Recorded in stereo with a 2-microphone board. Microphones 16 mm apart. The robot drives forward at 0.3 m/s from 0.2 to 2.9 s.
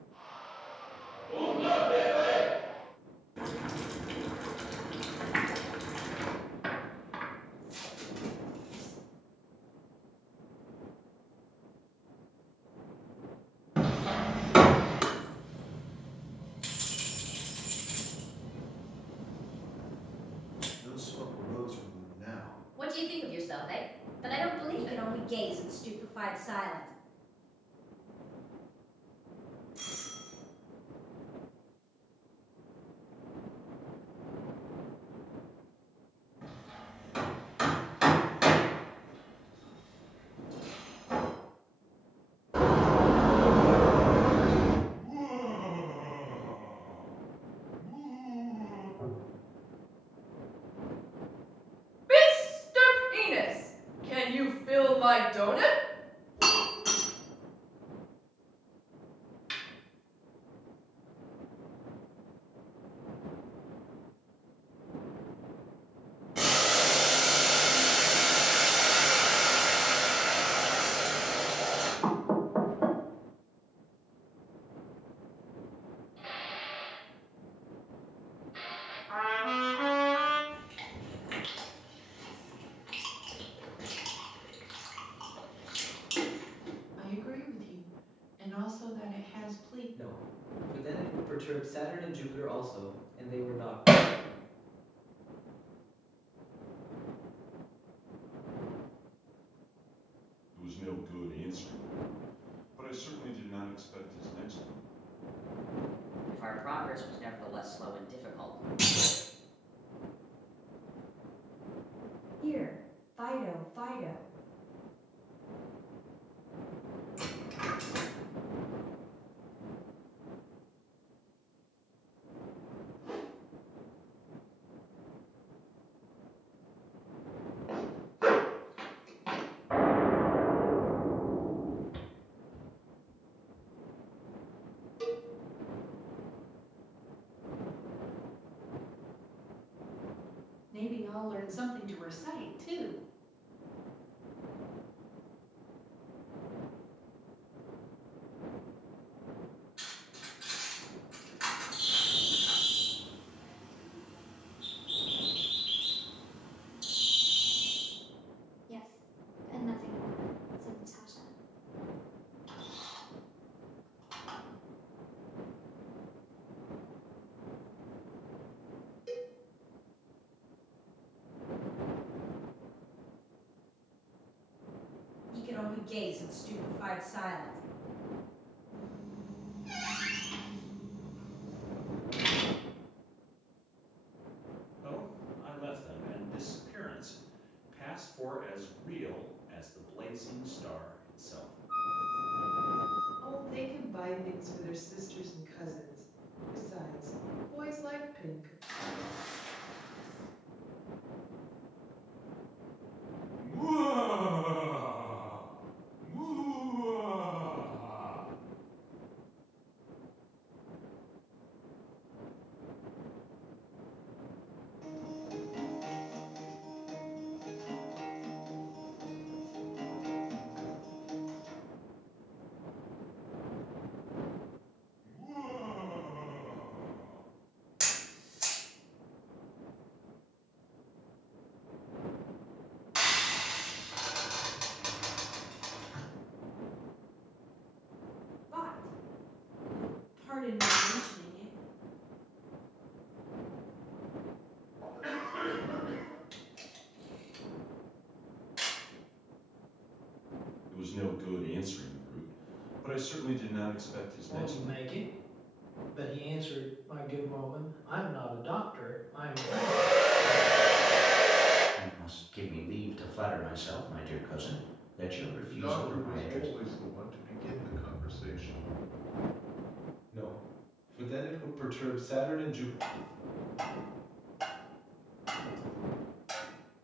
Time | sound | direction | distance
1.3 | a shout | 10° right (ahead or behind) | 1.1 m
3.4 | boiling | centre (ahead or behind) | 0.6 m
5.3 | typing on a keyboard | 40° right (ahead or behind) | 1.2 m
7.4 | tape being pulled | 20° right (ahead or behind) | 0.7 m
13.8 | hammering | 60° right (ahead or behind) | 0.5 m
15.1 | keys jangling | 40° left (ahead or behind) | 0.7 m
20.8 | a man speaking | 10° left (ahead or behind) | 1.0 m
22.8 | a woman speaking | 20° right (ahead or behind) | 1.4 m
24.8 | a woman speaking | 20° right (ahead or behind) | 0.9 m
29.8 | a doorbell | 40° right (ahead or behind) | 1.6 m
36.4 | hammering | 40° right (ahead or behind) | 0.9 m
42.5 | a door slam | 45° right (ahead or behind) | 1.1 m
44.9 | laughter | 45° right (ahead or behind) | 1.8 m
49.0 | tapping | 30° right (ahead or behind) | 1.6 m
52.1 | a shout | 35° right (ahead or behind) | 1.8 m
56.4 | breaking glass | 15° right (ahead or behind) | 1.2 m
59.5 | a snare drum | 10° left (ahead or behind) | 1.1 m
66.3 | boiling | 25° right (ahead or behind) | 0.9 m
72.0 | knocking | 35° right (ahead or behind) | 0.7 m
76.2 | dishes clattering | 15° left (ahead or behind) | 1.2 m
79.1 | a trumpet | 15° left (ahead or behind) | 1.5 m
80.5 | chewing | 15° right (ahead or behind) | 0.9 m
87.0 | a woman speaking | centre (ahead or behind) | 1.2 m
90.0 | a man speaking | 5° left (ahead or behind) | 1.5 m
93.9 | hammering | 35° right (ahead or behind) | 0.6 m
100.5 | a man speaking | 40° right (ahead or behind) | 1.5 m
106.3 | a man speaking | 20° right (ahead or behind) | 0.9 m
108.8 | a clunk | 30° right (ahead or behind) | 1.3 m
112.4 | a woman speaking | 30° left (ahead or behind) | 1.0 m
117.2 | a dropped coin | 60° right (ahead or behind) | 1.0 m
123.0 | a whoosh | 25° right (ahead or behind) | 1.5 m
127.7 | a zipper | 10° right (ahead or behind) | 0.8 m
129.7 | an explosion | centre (ahead or behind) | 1.7 m
131.9 | footsteps | 25° right (ahead or behind) | 0.8 m
135.0 | a cowbell | 10° left (ahead or behind) | 0.7 m
140.7 | a woman speaking | centre (ahead or behind) | 1.0 m
149.8 | cutlery clinking | 45° right (ahead or behind) | 1.9 m
151.7 | a bird | 65° right (ahead or behind) | 0.6 m
158.7 | a woman speaking | 20° left (ahead or behind) | 0.9 m
162.5 | a squeak | 55° right (ahead or behind) | 1.2 m
169.1 | a cowbell | 30° right (ahead or behind) | 0.8 m
175.3 | a woman speaking | 10° right (ahead or behind) | 1.3 m
178.7 | a squeak | 15° right (ahead or behind) | 1.3 m
182.1 | a rattle | 60° left (ahead or behind) | 0.5 m
184.8 | a man speaking | 40° right (ahead or behind) | 1.3 m
191.7 | a flute | 15° left (ahead or behind) | 1.2 m
193.2 | a woman speaking | 30° right (ahead or behind) | 1.7 m
198.6 | a splash | 15° left (ahead or behind) | 1.0 m
203.4 | laughter | 10° left (ahead or behind) | 1.1 m
214.8 | a guitar | 10° left (ahead or behind) | 0.7 m
225.0 | laughter | centre (ahead or behind) | 1.7 m
227.8 | a camera shutter | 45° right (ahead or behind) | 1.4 m
232.9 | frying | 60° right (ahead or behind) | 0.9 m
238.5 | a woman speaking | 20° right (ahead or behind) | 0.9 m
240.6 | breaking glass | 5° left (ahead or behind) | 0.7 m
244.8 | a cough | 30° right (ahead or behind) | 1.2 m
246.3 | a camera shutter | 25° right (ahead or behind) | 1.2 m
250.7 | a man speaking | centre (ahead or behind) | 1.4 m
254.3 | a man speaking | 10° right (ahead or behind) | 1.4 m
259.4 | a hair dryer | 55° right (ahead or behind) | 1.3 m
261.8 | a man speaking | 20° left (ahead or behind) | 1.1 m
265.5 | a man speaking | 15° left (ahead or behind) | 1.6 m
267.7 | a thud | 65° left (ahead or behind) | 0.5 m
270.1 | a man speaking | 10° left (ahead or behind) | 1.5 m
272.8 | tapping | 15° right (ahead or behind) | 1.6 m